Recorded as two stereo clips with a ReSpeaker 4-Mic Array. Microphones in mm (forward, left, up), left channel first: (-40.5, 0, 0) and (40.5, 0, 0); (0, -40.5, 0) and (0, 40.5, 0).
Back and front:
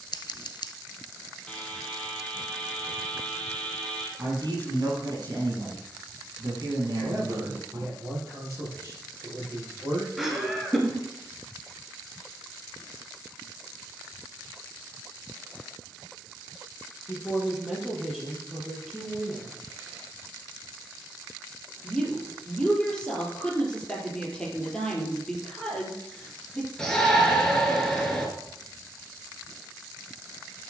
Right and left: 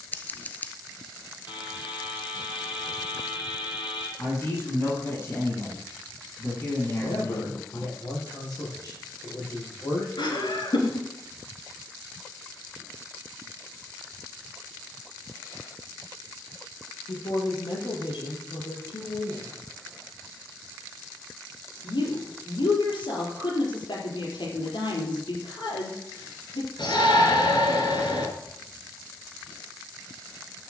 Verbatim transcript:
Are these no credit to anybody? They're here and there. However, we have one consolation. It would be worth before his mental vision was a two winner. You, you yourself couldn't have suspected he had taken the diamonds because...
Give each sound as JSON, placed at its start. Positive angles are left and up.
{"t": 0.1, "sound": "scissors", "azimuth_deg": -160, "distance_m": 0.8}
{"t": 1.5, "sound": "a buzzer", "azimuth_deg": -105, "distance_m": 3.5}
{"t": 4.2, "sound": "a man speaking", "azimuth_deg": -30, "distance_m": 6.5}
{"t": 7.0, "sound": "a man speaking", "azimuth_deg": -55, "distance_m": 6.5}
{"t": 10.2, "sound": "laughter", "azimuth_deg": -90, "distance_m": 3.0}
{"t": 17.1, "sound": "a woman speaking", "azimuth_deg": -85, "distance_m": 5.5}
{"t": 21.8, "sound": "a woman speaking", "azimuth_deg": -100, "distance_m": 4.5}
{"t": 26.8, "sound": "a shout", "azimuth_deg": -100, "distance_m": 3.5}